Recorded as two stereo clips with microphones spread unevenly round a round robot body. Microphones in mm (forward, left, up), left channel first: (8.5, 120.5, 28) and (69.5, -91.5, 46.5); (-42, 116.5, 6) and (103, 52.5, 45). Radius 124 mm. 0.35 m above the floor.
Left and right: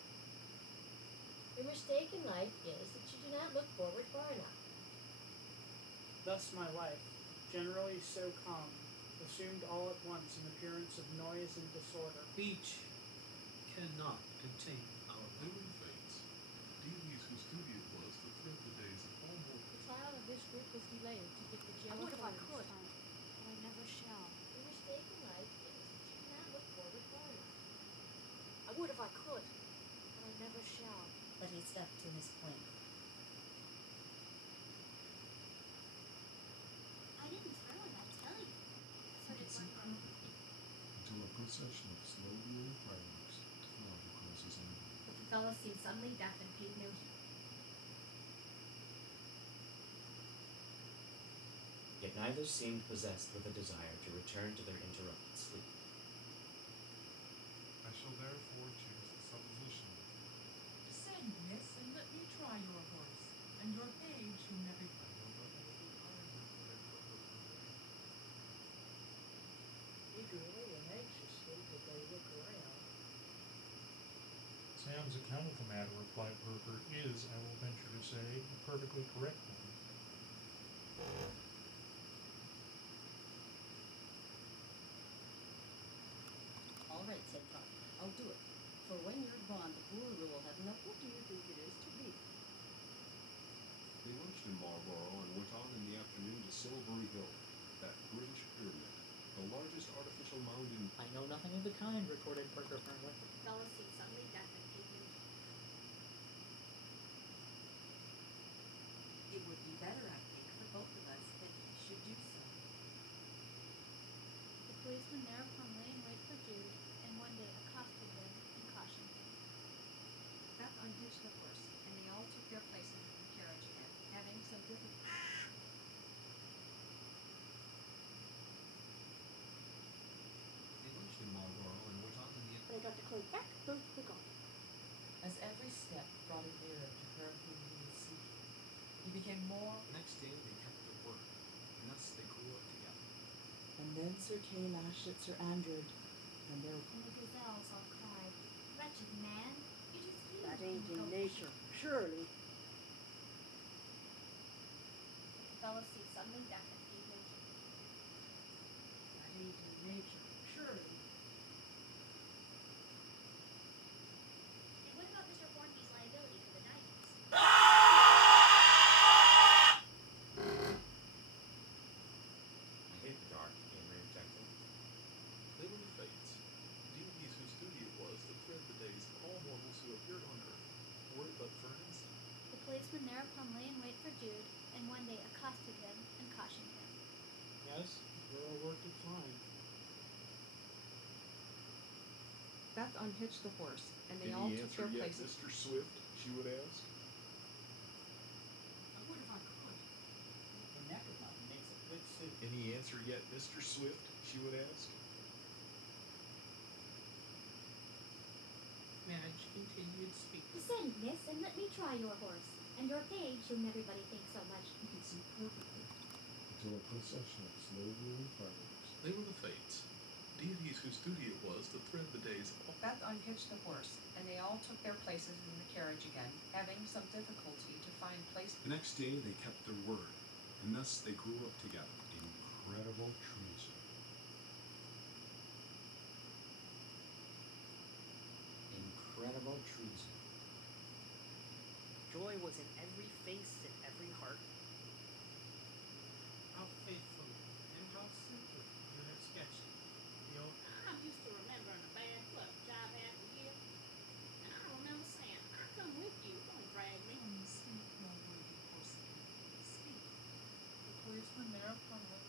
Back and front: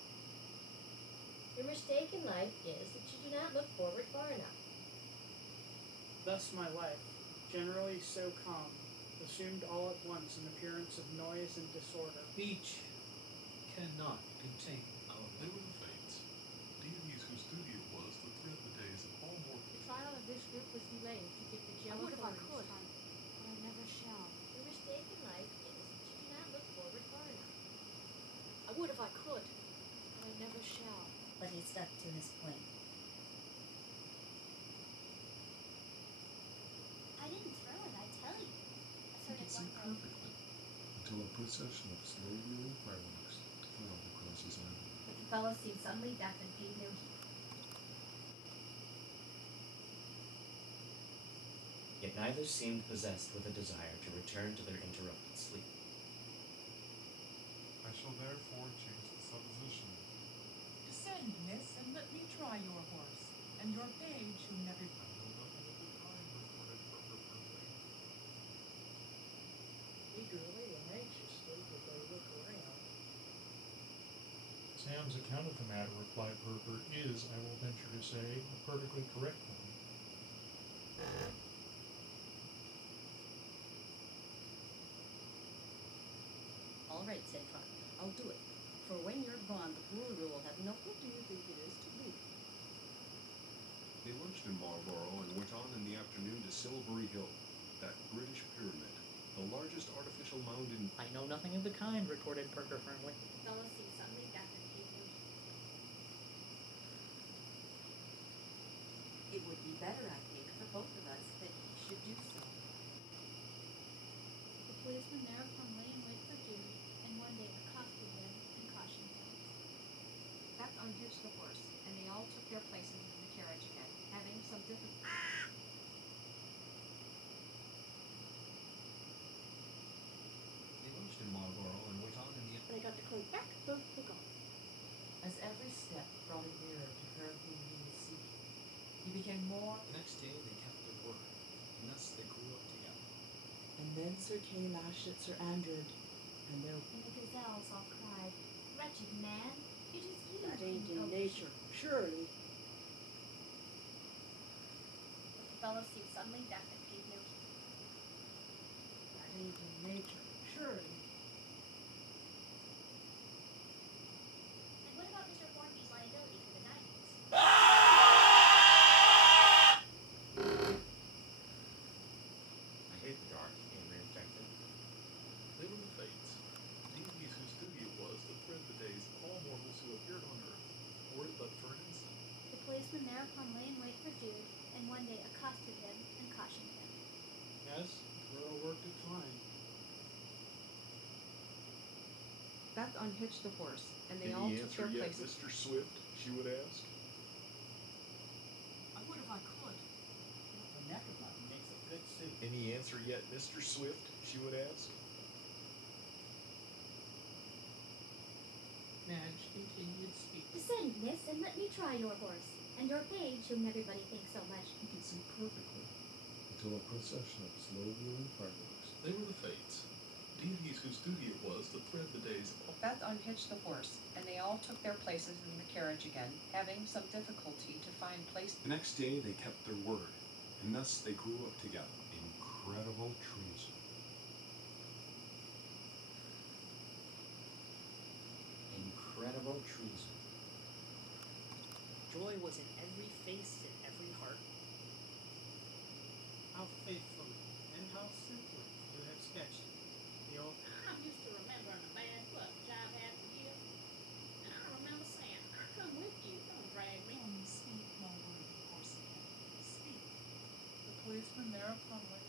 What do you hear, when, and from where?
1.6 s a woman speaking: 160° left, 1.1 m
6.2 s a man speaking: 40° left, 1.4 m
12.4 s a man speaking: 80° right, 1.3 m
15.4 s a man speaking: 70° left, 2 m
19.7 s a woman speaking: 125° right, 0.9 m
21.9 s a woman speaking: 35° left, 1.0 m
24.5 s a woman speaking: 115° left, 1.0 m
28.7 s a woman speaking: 40° left, 1.3 m
31.4 s a woman speaking: 155° left, 1.3 m
37.2 s a woman speaking: 90° left, 2.5 m
39.3 s a man speaking: 50° left, 2 m
45.1 s a woman speaking: 105° right, 1.4 m
52.0 s a man speaking: 135° right, 1.6 m
57.8 s a man speaking: 95° left, 2.5 m
60.9 s a woman speaking: 70° left, 3 m
65.0 s a man speaking: 85° left, 4 m
70.1 s a man speaking: 35° left, 1.4 m
74.8 s a man speaking: 40° left, 1.7 m
80.5 s a squeak: 10° right, 0.8 m
86.9 s a woman speaking: 90° left, 1.3 m
90.8 s a woman speaking: 40° left, 0.8 m
94.0 s a man speaking: 90° left, 1.2 m
101.0 s a man speaking: 85° left, 0.8 m
103.2 s a woman speaking: 70° right, 1.1 m
109.3 s a woman speaking: 65° left, 2.5 m
114.7 s a woman speaking: 25° left, 0.9 m
120.6 s a woman speaking: 65° left, 3.5 m
125.0 s a bird: 105° left, 0.7 m
130.8 s a man speaking: 95° left, 2.5 m
132.7 s a woman speaking: 20° right, 1.0 m
135.2 s a woman speaking: 140° right, 1.8 m
139.9 s a man speaking: 30° left, 1.5 m
143.8 s a woman speaking: 40° right, 1.2 m
146.9 s a woman speaking: 90° left, 3.5 m
150.4 s a woman speaking: 10° left, 1.0 m
155.4 s a woman speaking: 60° left, 2 m
159.2 s a woman speaking: 80° left, 3 m
164.8 s a woman speaking: 125° right, 1.8 m
167.3 s a scream: 85° right, 1.6 m
169.8 s a squeak: 65° left, 1.6 m
172.9 s a man speaking: 135° right, 1.3 m
175.6 s a man speaking: 150° left, 1.4 m
182.5 s a woman speaking: 175° right, 0.9 m
187.6 s a man speaking: 135° right, 1.0 m
192.8 s a woman speaking: straight behind, 0.8 m
194.2 s a man speaking: 155° left, 0.8 m
198.9 s a woman speaking: 70° left, 4 m
200.7 s a man speaking: 135° right, 2 m
202.4 s a man speaking: 105° left, 1.3 m
209.1 s a woman speaking: 95° right, 1.4 m
210.5 s a woman speaking: 55° left, 1.6 m
214.8 s a man speaking: 80° left, 1.3 m
219.0 s a man speaking: 85° right, 1.1 m
222.8 s a woman speaking: 70° left, 2.5 m
228.6 s a man speaking: 85° left, 2.0 m
232.1 s a man speaking: 70° left, 4 m
238.7 s a man speaking: 130° right, 1.4 m
242.1 s a man speaking: 10° left, 0.8 m
246.5 s a man speaking: 90° left, 3 m
250.6 s a woman speaking: 65° right, 1.1 m
257.1 s a woman speaking: 65° left, 4 m
260.9 s a woman speaking: 60° left, 2.5 m